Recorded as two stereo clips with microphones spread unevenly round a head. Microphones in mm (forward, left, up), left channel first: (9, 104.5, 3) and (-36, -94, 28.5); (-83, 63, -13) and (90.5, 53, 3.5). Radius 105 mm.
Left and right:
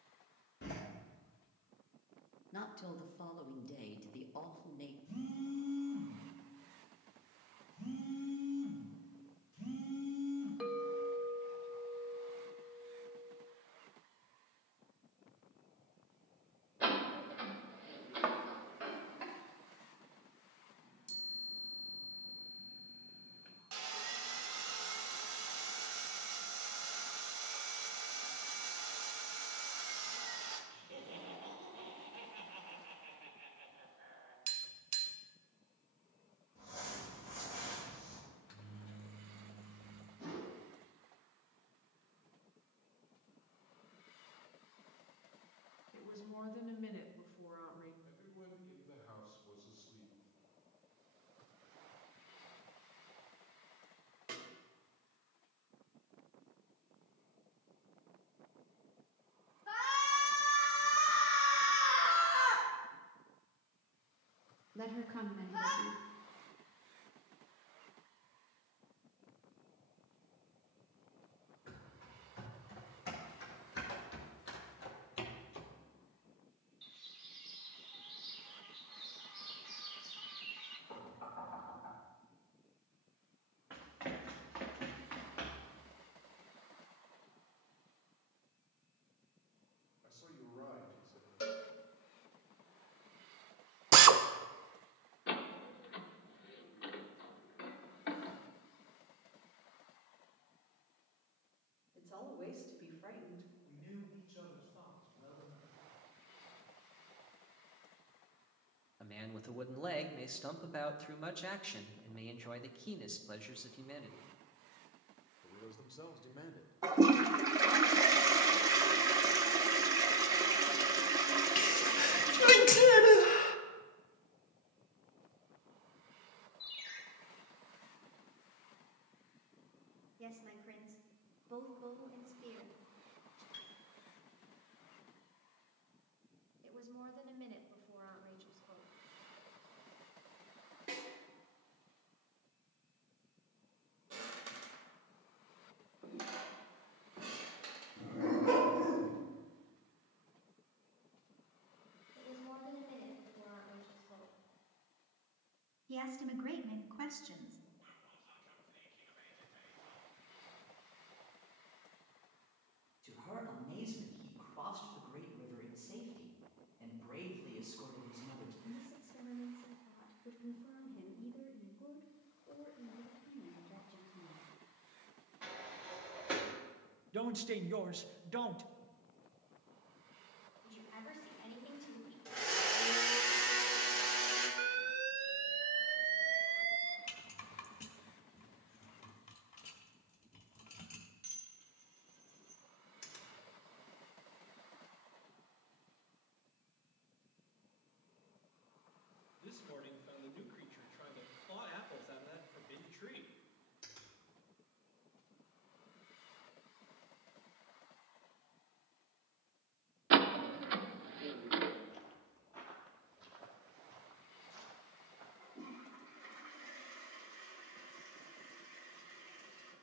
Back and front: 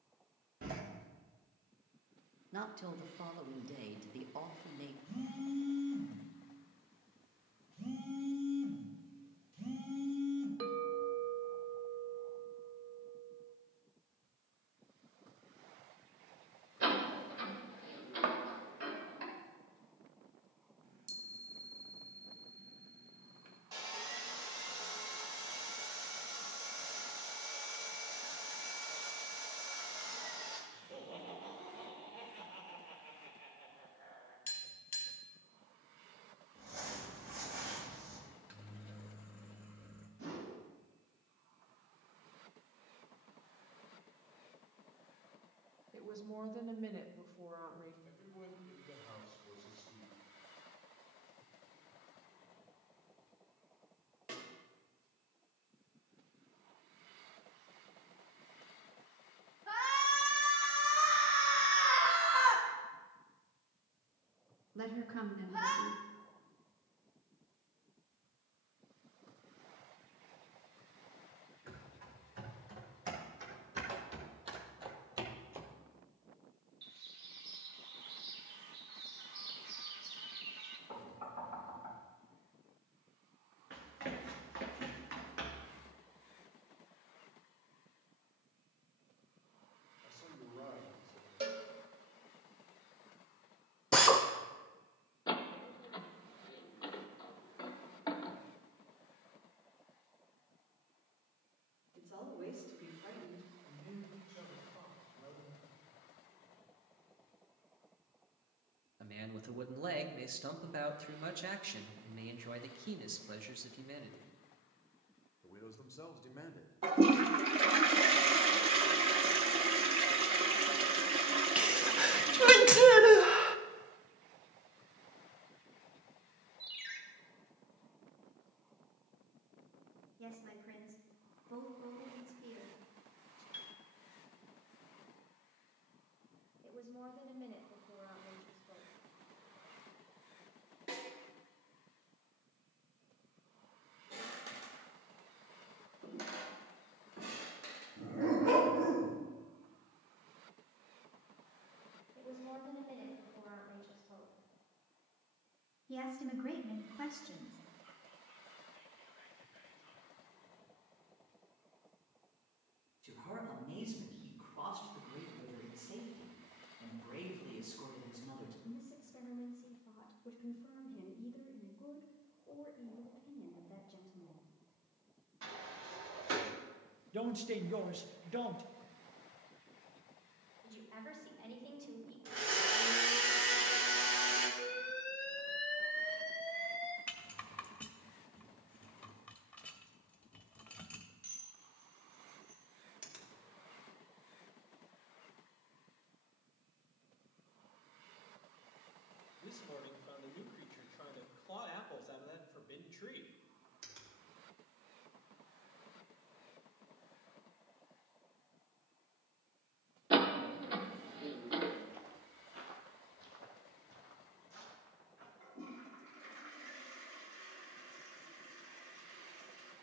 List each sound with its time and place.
0.6 s a door slam: 35° left, 1.9 m
2.5 s a woman speaking: 35° left, 0.9 m
5.0 s a phone buzzing: 55° left, 3 m
10.6 s a clink: 15° right, 0.6 m
16.8 s a door slam: 20° right, 2.5 m
18.2 s a thud: 20° right, 1.0 m
20.8 s a chime: 15° right, 1.1 m
23.7 s sawing: 80° right, 1.4 m
30.7 s laughter: 55° right, 3 m
34.5 s tapping: 105° right, 1.0 m
36.5 s crumpling: 20° left, 3.5 m
38.3 s a microwave: 80° left, 1.3 m
40.2 s a whoosh: 10° right, 4.5 m
45.9 s a woman speaking: 70° left, 1.2 m
48.0 s a man speaking: 90° left, 3 m
54.3 s a snare drum: 55° right, 1.4 m
59.7 s a shout: 70° left, 1.8 m
64.8 s a woman speaking: 25° right, 0.9 m
71.7 s running footsteps: 25° left, 3.5 m; by 75.8 s 70° left, 1.3 m
76.8 s a bird: 15° right, 0.9 m
80.9 s knocking: 40° left, 4.5 m
83.7 s running footsteps: 25° right, 3 m; by 85.7 s straight ahead, 2.5 m
90.0 s a man speaking: 35° left, 5 m
91.4 s a cowbell: 55° left, 1.4 m
93.9 s a drill: 95° right, 0.5 m
95.3 s a door slam: 110° left, 0.8 m
102.0 s a woman speaking: straight ahead, 4.5 m
103.7 s a man speaking: 55° left, 3.5 m
109.0 s a man speaking: straight ahead, 0.8 m
115.4 s a man speaking: 125° left, 0.8 m
116.8 s a toilet flushing: 35° right, 0.6 m
121.5 s a sneeze: 85° left, 0.7 m
126.6 s a ringtone: 75° left, 2.5 m
130.2 s a woman speaking: 45° right, 1.6 m
133.5 s a piano: 75° left, 3 m
136.6 s a woman speaking: 85° right, 1.1 m
140.9 s a snare drum: 45° right, 2.5 m
144.1 s footsteps: 55° right, 2 m; by 147.9 s 35° right, 3.5 m
148.0 s a dog barking: straight ahead, 5 m
152.2 s a woman speaking: 60° left, 3 m
155.9 s a woman speaking: 90° right, 1.3 m
157.8 s whispering: 35° right, 2.5 m
163.0 s a man speaking: 5° left, 4 m
168.6 s a woman speaking: 115° left, 1.3 m
175.4 s a sliding door: 20° right, 1.3 m
177.1 s a man speaking: 60° right, 0.6 m
180.6 s a woman speaking: 65° left, 3.5 m
182.2 s a blender: 5° right, 1.9 m
184.6 s an alarm: 100° right, 0.6 m
187.1 s a rattle: 95° left, 0.8 m
191.2 s dishes clattering: 35° right, 3.5 m
193.0 s a finger snap: 80° left, 2.0 m
199.4 s a man speaking: 110° left, 1.3 m
203.8 s a finger snap: 10° left, 2.5 m
210.1 s a door slam: 75° right, 0.5 m
211.9 s footsteps: 55° left, 1.0 m; by 215.3 s 30° right, 4 m
215.4 s a toilet flushing: 25° right, 2 m